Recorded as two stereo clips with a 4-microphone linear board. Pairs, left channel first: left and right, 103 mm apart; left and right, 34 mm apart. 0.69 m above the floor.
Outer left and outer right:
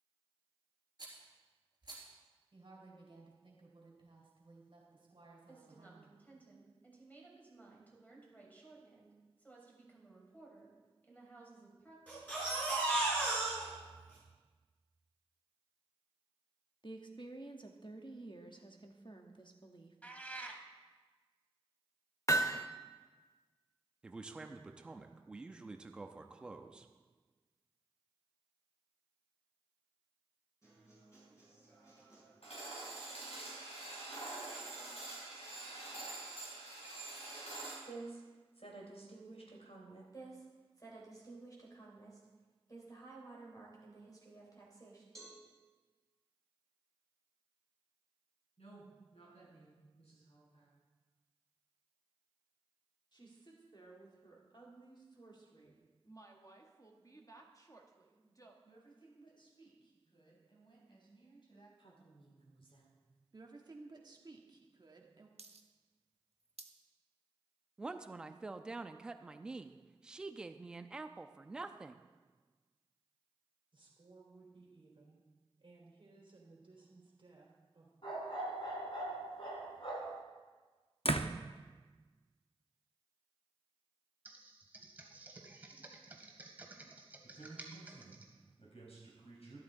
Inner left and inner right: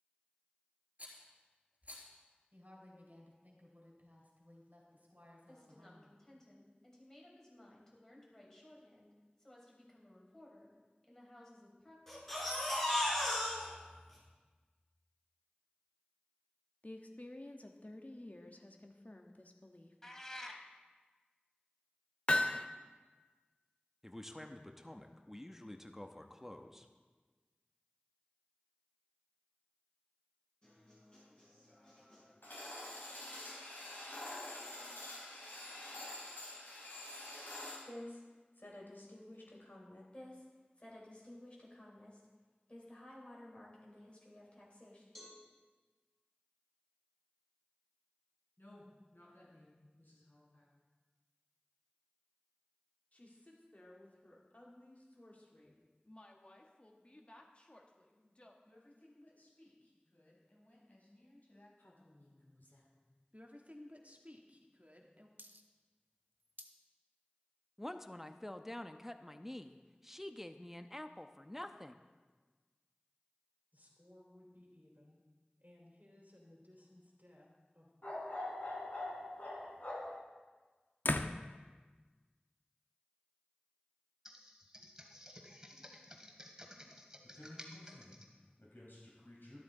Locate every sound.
1.0 s a rattle: 45° right (ahead or behind), 3.5 m
2.5 s a woman speaking: 60° right (ahead or behind), 3.5 m
5.5 s a woman speaking: 15° left (ahead or behind), 3.5 m
12.1 s a baby crying: 15° left (ahead or behind), 6.5 m
16.8 s a woman speaking: 50° left (ahead or behind), 1.1 m
20.0 s a cat meowing: 15° left (ahead or behind), 1.1 m
22.3 s hammering: 30° left (ahead or behind), 0.5 m
24.0 s a man speaking: 10° right (ahead or behind), 0.8 m
30.6 s a guitar: 30° left (ahead or behind), 7 m
32.4 s hammering: 80° left, 4.5 m
37.9 s a woman speaking: 75° left (ahead or behind), 3 m
40.1 s a woman speaking: 35° left (ahead or behind), 3.5 m
45.1 s a cowbell: centre (ahead or behind), 3 m
48.6 s a woman speaking: 85° left, 7 m
53.1 s a woman speaking: 50° left (ahead or behind), 2 m
56.0 s a woman speaking: 35° left (ahead or behind), 1.3 m
58.6 s a woman speaking: 50° left (ahead or behind), 3.5 m
61.8 s a woman speaking: 60° left (ahead or behind), 2.5 m
63.3 s a woman speaking: 45° right (ahead or behind), 1.3 m
65.4 s a dropped coin: 85° right, 0.9 m
67.8 s a woman speaking: 10° right (ahead or behind), 0.5 m
73.7 s a woman speaking: 55° right (ahead or behind), 3 m
78.0 s a dog barking: 50° left (ahead or behind), 3 m
81.0 s a door slam: 70° left (ahead or behind), 0.6 m
84.2 s typing on a keyboard: 15° right (ahead or behind), 1.6 m
87.2 s a man speaking: 80° left, 4 m